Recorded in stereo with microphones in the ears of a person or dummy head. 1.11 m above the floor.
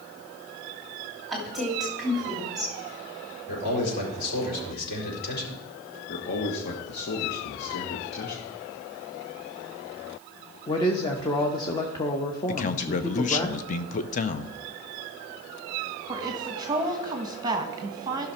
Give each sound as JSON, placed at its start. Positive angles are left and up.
{"t": 1.3, "sound": "a woman speaking", "side_deg": 0, "distance_m": 2.5}
{"t": 3.5, "sound": "a man speaking", "side_deg": 55, "distance_m": 4.0}
{"t": 6.1, "sound": "a man speaking", "side_deg": 55, "distance_m": 1.4}
{"t": 10.7, "sound": "a man speaking", "side_deg": 25, "distance_m": 0.9}
{"t": 12.5, "sound": "a man speaking", "side_deg": 35, "distance_m": 0.6}
{"t": 16.1, "sound": "a woman speaking", "side_deg": -20, "distance_m": 1.3}